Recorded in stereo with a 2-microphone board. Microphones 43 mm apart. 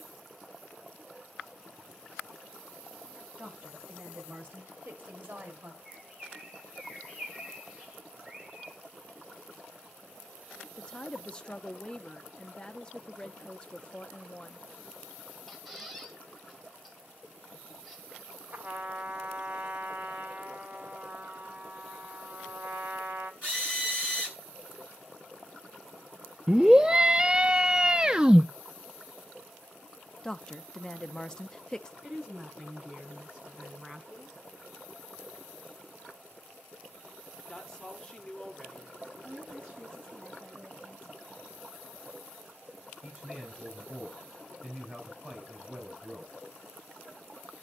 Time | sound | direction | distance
3.4 | a woman speaking | 35° right (ahead or behind) | 4.5 m
5.8 | a bird | 20° right (ahead or behind) | 3 m
10.8 | a woman speaking | 20° left (ahead or behind) | 0.6 m
15.5 | a squeak | centre (ahead or behind) | 2 m
18.5 | a trumpet | 55° right (ahead or behind) | 2.5 m
23.4 | a drill | 35° right (ahead or behind) | 7 m
26.5 | a scream | 15° right (ahead or behind) | 0.5 m
30.2 | a woman speaking | 20° left (ahead or behind) | 0.5 m
32.0 | a woman speaking | 15° right (ahead or behind) | 6.5 m
37.5 | a woman speaking | 10° left (ahead or behind) | 2.0 m
39.2 | a woman speaking | 30° right (ahead or behind) | 6 m
43.0 | a man speaking | 15° right (ahead or behind) | 4.5 m